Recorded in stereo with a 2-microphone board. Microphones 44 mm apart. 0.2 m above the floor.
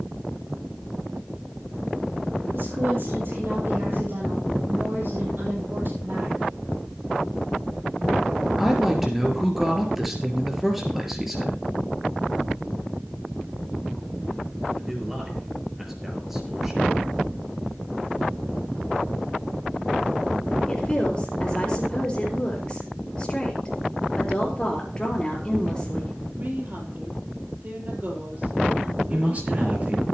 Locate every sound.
2.5 s a woman speaking: 55° right (ahead or behind), 6.5 m
8.6 s a woman speaking: 5° right (ahead or behind), 4 m
14.8 s a man speaking: 5° right (ahead or behind), 4.5 m
20.7 s a woman speaking: 20° left (ahead or behind), 4.5 m
26.4 s a woman speaking: 45° right (ahead or behind), 5.5 m
29.1 s a man speaking: 30° right (ahead or behind), 5 m